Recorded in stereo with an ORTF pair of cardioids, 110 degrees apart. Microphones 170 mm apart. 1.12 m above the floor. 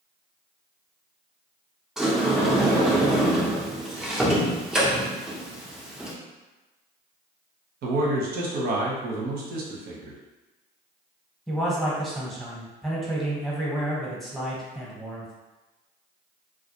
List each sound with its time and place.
2.0 s a sliding door: 5° right, 0.5 m
7.8 s a man speaking: 65° right, 0.8 m
11.5 s a man speaking: straight ahead, 0.9 m